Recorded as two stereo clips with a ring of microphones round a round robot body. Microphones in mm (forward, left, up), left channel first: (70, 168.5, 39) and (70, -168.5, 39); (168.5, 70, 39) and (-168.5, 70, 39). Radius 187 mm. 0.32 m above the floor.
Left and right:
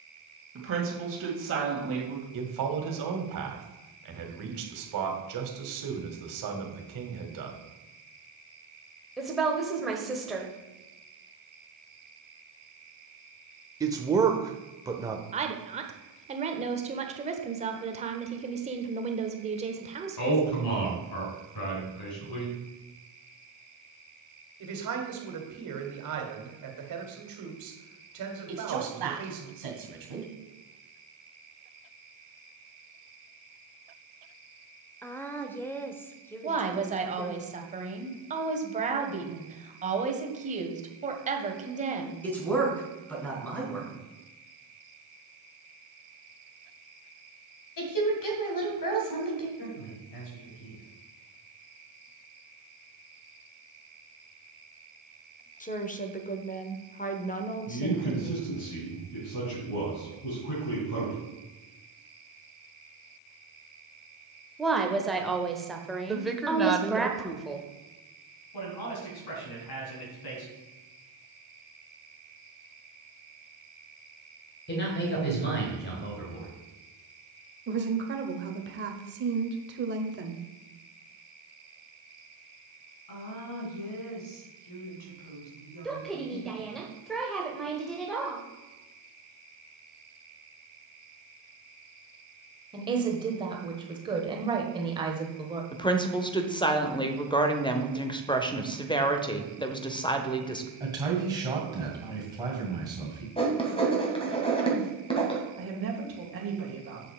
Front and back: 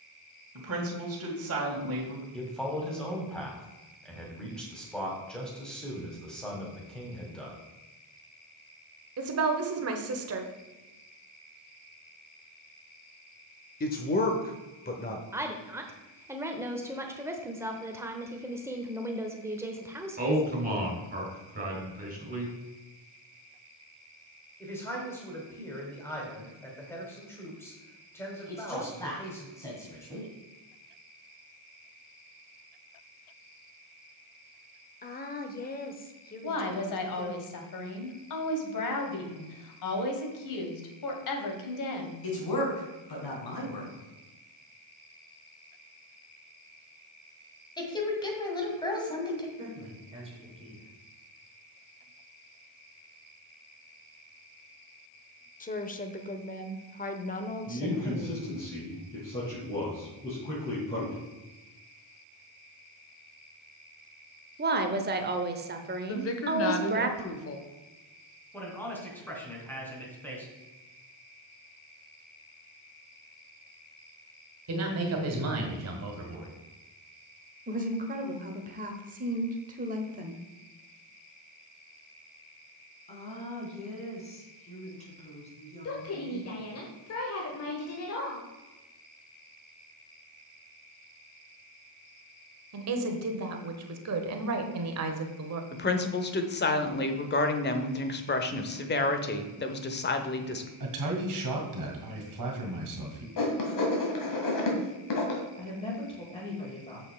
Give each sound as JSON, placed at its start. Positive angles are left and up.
{"t": 0.6, "sound": "a woman speaking", "azimuth_deg": -140, "distance_m": 1.8}
{"t": 2.3, "sound": "a man speaking", "azimuth_deg": -90, "distance_m": 2.0}
{"t": 9.2, "sound": "a woman speaking", "azimuth_deg": 180, "distance_m": 1.1}
{"t": 13.8, "sound": "a man speaking", "azimuth_deg": -20, "distance_m": 0.9}
{"t": 15.3, "sound": "a woman speaking", "azimuth_deg": -110, "distance_m": 1.0}
{"t": 20.2, "sound": "a man speaking", "azimuth_deg": 115, "distance_m": 4.0}
{"t": 24.6, "sound": "a man speaking", "azimuth_deg": -80, "distance_m": 2.0}
{"t": 28.5, "sound": "a man speaking", "azimuth_deg": -80, "distance_m": 2.0}
{"t": 35.0, "sound": "a woman speaking", "azimuth_deg": 15, "distance_m": 1.0}
{"t": 36.4, "sound": "a woman speaking", "azimuth_deg": -25, "distance_m": 1.7}
{"t": 42.2, "sound": "a man speaking", "azimuth_deg": 5, "distance_m": 4.0}
{"t": 47.8, "sound": "a woman speaking", "azimuth_deg": 75, "distance_m": 2.5}
{"t": 49.6, "sound": "a man speaking", "azimuth_deg": 105, "distance_m": 5.0}
{"t": 55.6, "sound": "a woman speaking", "azimuth_deg": 45, "distance_m": 1.0}
{"t": 57.7, "sound": "a man speaking", "azimuth_deg": 75, "distance_m": 4.5}
{"t": 64.6, "sound": "a woman speaking", "azimuth_deg": 180, "distance_m": 0.9}
{"t": 66.1, "sound": "a woman speaking", "azimuth_deg": 0, "distance_m": 1.1}
{"t": 68.5, "sound": "a man speaking", "azimuth_deg": 85, "distance_m": 3.0}
{"t": 74.7, "sound": "a man speaking", "azimuth_deg": 145, "distance_m": 2.5}
{"t": 77.7, "sound": "a woman speaking", "azimuth_deg": -125, "distance_m": 1.1}
{"t": 83.1, "sound": "a woman speaking", "azimuth_deg": 70, "distance_m": 4.0}
{"t": 85.8, "sound": "a woman speaking", "azimuth_deg": 0, "distance_m": 1.4}
{"t": 92.7, "sound": "a woman speaking", "azimuth_deg": -165, "distance_m": 1.2}
{"t": 95.7, "sound": "a woman speaking", "azimuth_deg": 25, "distance_m": 1.0}
{"t": 100.8, "sound": "a man speaking", "azimuth_deg": -170, "distance_m": 2.0}
{"t": 103.4, "sound": "writing", "azimuth_deg": 15, "distance_m": 2.0}
{"t": 105.6, "sound": "a woman speaking", "azimuth_deg": -65, "distance_m": 1.9}